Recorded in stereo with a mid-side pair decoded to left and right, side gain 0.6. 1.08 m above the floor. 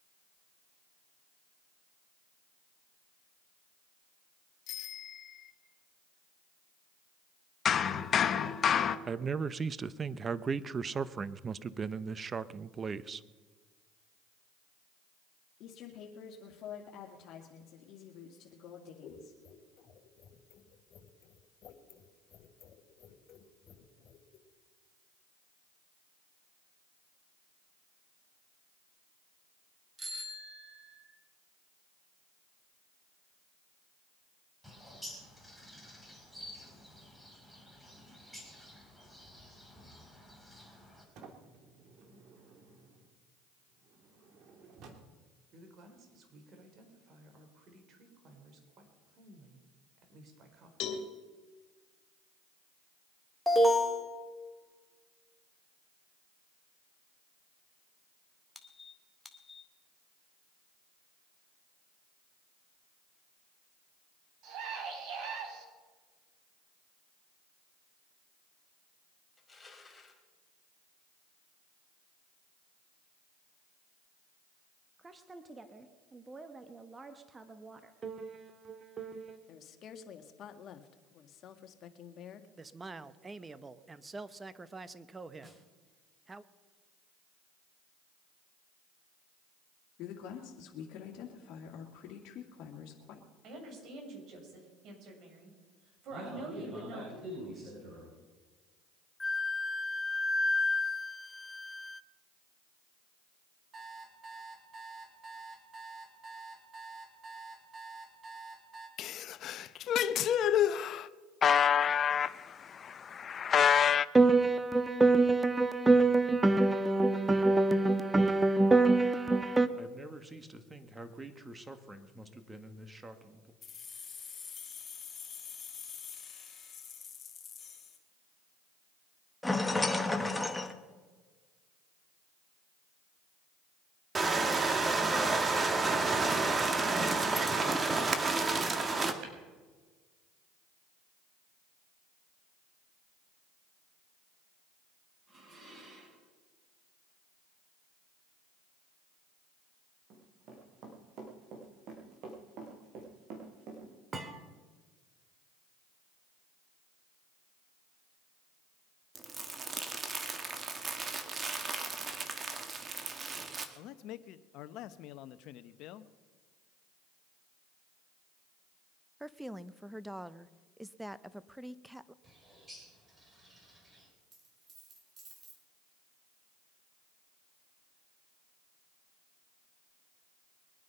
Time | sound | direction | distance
4.7 | a bicycle bell | 60° left | 3 m
7.7 | hammering | 40° left | 1.0 m
9.1 | a man speaking | 30° right | 0.7 m
15.6 | a woman speaking | 60° left | 2.5 m
19.0 | scissors | 50° left | 2.5 m
30.0 | a bicycle bell | 25° right | 4 m
34.6 | a bird | 5° right | 5.5 m
41.1 | a sliding door | 60° right | 2.5 m
45.5 | a woman speaking | 50° right | 4 m
50.8 | a cowbell | 65° left | 3 m
53.5 | an alarm | 5° right | 4.5 m
58.5 | a squeak | 10° left | 2.5 m
64.4 | a scream | 65° right | 6.5 m
69.4 | crushing | 15° left | 3.5 m
75.0 | a woman speaking | 20° right | 1.1 m
78.0 | a piano | 35° right | 1.4 m
79.5 | a woman speaking | 50° left | 1.6 m
82.6 | a man speaking | 20° right | 1.0 m
85.4 | a snare drum | 20° right | 2.5 m
90.0 | a woman speaking | 60° left | 2.5 m
93.4 | a woman speaking | 60° right | 7 m
96.1 | a man speaking | 55° right | 7.5 m
99.2 | a flute | 20° left | 0.5 m
103.7 | an alarm clock | 35° right | 3.5 m
109.0 | a sneeze | 55° left | 0.8 m
111.4 | a buzzer | 35° left | 0.6 m
114.2 | a piano | 15° right | 1.0 m
119.8 | a man speaking | 15° right | 2.0 m
123.6 | keys jangling | 35° left | 2.5 m
129.4 | a rattle | 10° left | 1.5 m
134.2 | crushing | 25° right | 1.8 m
139.2 | tapping | 65° right | 5.5 m
145.3 | dishes clattering | 30° right | 7.5 m
150.1 | running footsteps | 60° right | 5 m
154.1 | a thud | 30° right | 2 m
159.2 | crumpling | 30° right | 2 m
163.8 | a man speaking | 65° left | 0.9 m
169.2 | a woman speaking | 5° right | 0.8 m
172.2 | a bird | 20° right | 7 m
174.3 | a dropped coin | 45° right | 5 m